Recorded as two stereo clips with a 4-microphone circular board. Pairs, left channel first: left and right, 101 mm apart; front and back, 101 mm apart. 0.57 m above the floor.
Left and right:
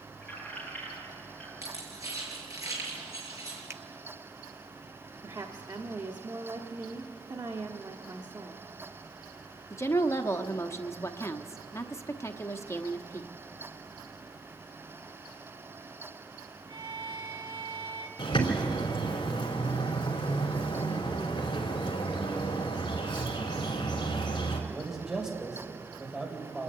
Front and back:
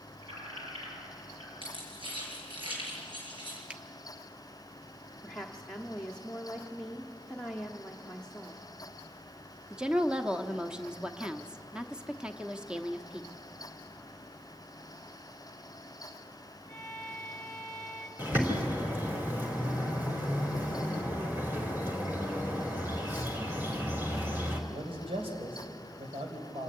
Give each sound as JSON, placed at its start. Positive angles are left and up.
{"t": 0.2, "sound": "keys jangling", "azimuth_deg": 170, "distance_m": 9.0}
{"t": 1.6, "sound": "keys jangling", "azimuth_deg": -145, "distance_m": 6.0}
{"t": 3.7, "sound": "a finger snap", "azimuth_deg": -110, "distance_m": 0.6}
{"t": 5.2, "sound": "a woman speaking", "azimuth_deg": -80, "distance_m": 1.0}
{"t": 9.7, "sound": "a woman speaking", "azimuth_deg": 110, "distance_m": 0.8}
{"t": 16.7, "sound": "a violin", "azimuth_deg": -75, "distance_m": 2.0}
{"t": 18.2, "sound": "a bird", "azimuth_deg": 115, "distance_m": 3.0}
{"t": 24.7, "sound": "a man speaking", "azimuth_deg": -175, "distance_m": 3.0}